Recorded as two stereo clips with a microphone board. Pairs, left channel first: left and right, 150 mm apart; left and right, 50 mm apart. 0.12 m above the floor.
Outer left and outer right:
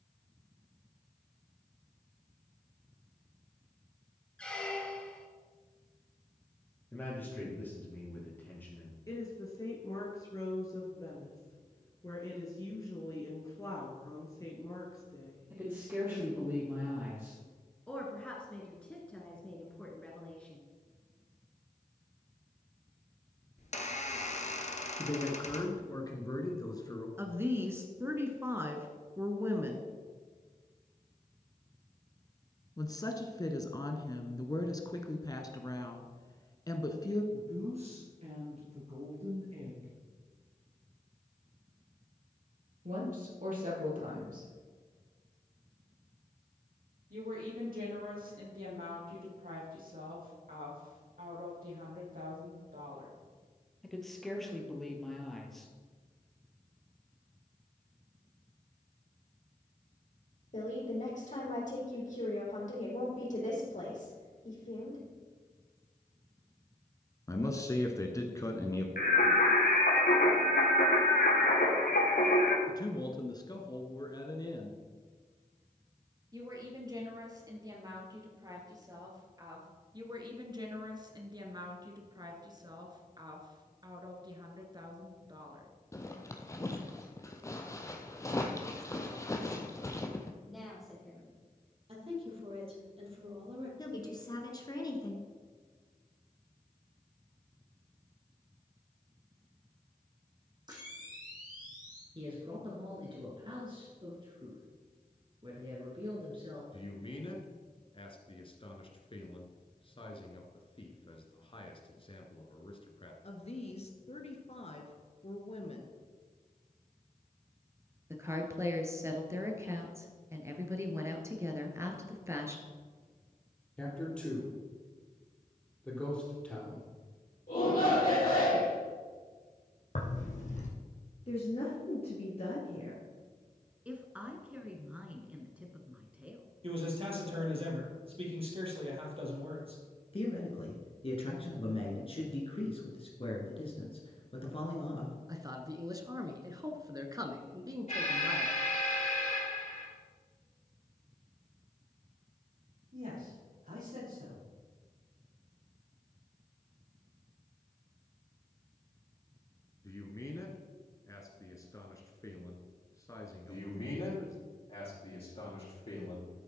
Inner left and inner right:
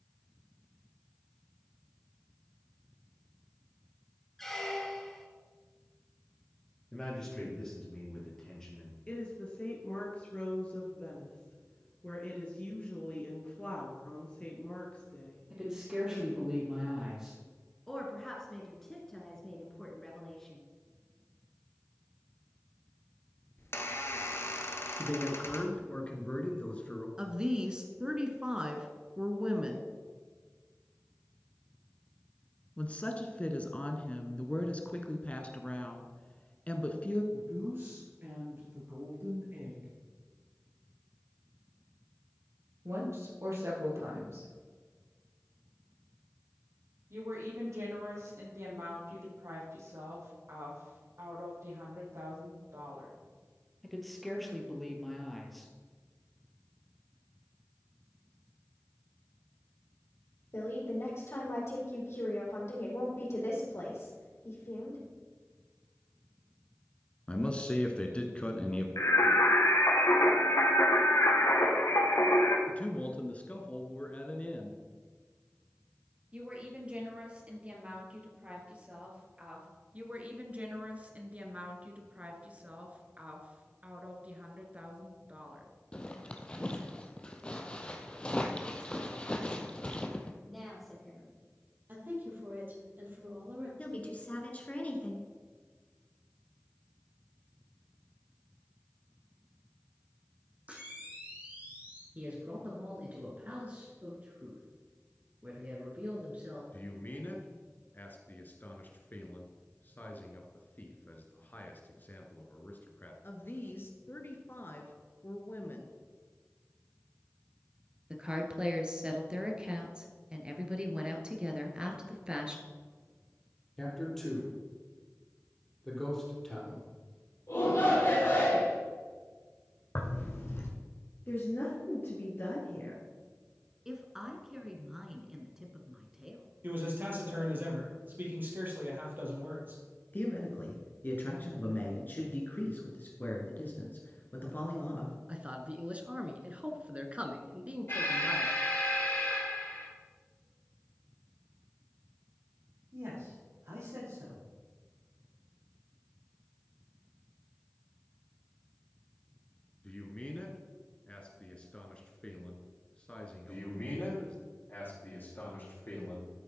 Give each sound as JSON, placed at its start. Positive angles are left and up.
{"t": 4.4, "sound": "a squeak", "side_deg": 5, "distance_m": 1.3}
{"t": 6.9, "sound": "a man speaking", "side_deg": 15, "distance_m": 3.0}
{"t": 9.1, "sound": "a woman speaking", "side_deg": 25, "distance_m": 2.0}
{"t": 15.5, "sound": "a man speaking", "side_deg": -15, "distance_m": 3.5}
{"t": 17.9, "sound": "a woman speaking", "side_deg": 10, "distance_m": 1.8}
{"t": 23.6, "sound": "a squeak", "side_deg": 55, "distance_m": 1.2}
{"t": 25.0, "sound": "a man speaking", "side_deg": 25, "distance_m": 1.6}
{"t": 27.2, "sound": "a woman speaking", "side_deg": -15, "distance_m": 1.1}
{"t": 32.8, "sound": "a woman speaking", "side_deg": 25, "distance_m": 1.2}
{"t": 37.3, "sound": "a woman speaking", "side_deg": -45, "distance_m": 2.5}
{"t": 42.9, "sound": "a woman speaking", "side_deg": -65, "distance_m": 4.0}
{"t": 47.1, "sound": "a woman speaking", "side_deg": -70, "distance_m": 4.5}
{"t": 53.8, "sound": "a man speaking", "side_deg": 0, "distance_m": 2.0}
{"t": 60.5, "sound": "a woman speaking", "side_deg": 55, "distance_m": 4.5}
{"t": 67.3, "sound": "a man speaking", "side_deg": 20, "distance_m": 1.1}
{"t": 69.0, "sound": "singing", "side_deg": 85, "distance_m": 3.0}
{"t": 72.7, "sound": "a man speaking", "side_deg": 30, "distance_m": 1.4}
{"t": 76.3, "sound": "a woman speaking", "side_deg": -25, "distance_m": 2.5}
{"t": 79.9, "sound": "a woman speaking", "side_deg": -30, "distance_m": 1.7}
{"t": 85.9, "sound": "a zipper", "side_deg": 20, "distance_m": 1.1}
{"t": 90.4, "sound": "a woman speaking", "side_deg": 0, "distance_m": 3.5}
{"t": 91.9, "sound": "a woman speaking", "side_deg": -40, "distance_m": 4.0}
{"t": 93.8, "sound": "a woman speaking", "side_deg": 25, "distance_m": 1.6}
{"t": 100.7, "sound": "a camera shutter", "side_deg": -30, "distance_m": 3.0}
{"t": 102.2, "sound": "a man speaking", "side_deg": -35, "distance_m": 2.0}
{"t": 106.7, "sound": "a man speaking", "side_deg": 35, "distance_m": 1.6}
{"t": 113.2, "sound": "a woman speaking", "side_deg": 45, "distance_m": 1.5}
{"t": 118.1, "sound": "a woman speaking", "side_deg": -20, "distance_m": 1.7}
{"t": 123.8, "sound": "a man speaking", "side_deg": 5, "distance_m": 4.0}
{"t": 127.5, "sound": "a shout", "side_deg": 70, "distance_m": 4.5}
{"t": 129.9, "sound": "tearing paper", "side_deg": 55, "distance_m": 2.5}
{"t": 131.3, "sound": "a woman speaking", "side_deg": 45, "distance_m": 2.5}
{"t": 133.8, "sound": "a woman speaking", "side_deg": -10, "distance_m": 1.3}
{"t": 136.6, "sound": "a man speaking", "side_deg": -40, "distance_m": 3.5}
{"t": 140.1, "sound": "a man speaking", "side_deg": 40, "distance_m": 1.9}
{"t": 145.3, "sound": "a man speaking", "side_deg": -25, "distance_m": 1.2}
{"t": 147.9, "sound": "an alarm", "side_deg": 55, "distance_m": 5.0}
{"t": 152.9, "sound": "a man speaking", "side_deg": -65, "distance_m": 5.0}
{"t": 159.8, "sound": "a man speaking", "side_deg": 20, "distance_m": 1.2}
{"t": 163.5, "sound": "a man speaking", "side_deg": 40, "distance_m": 5.0}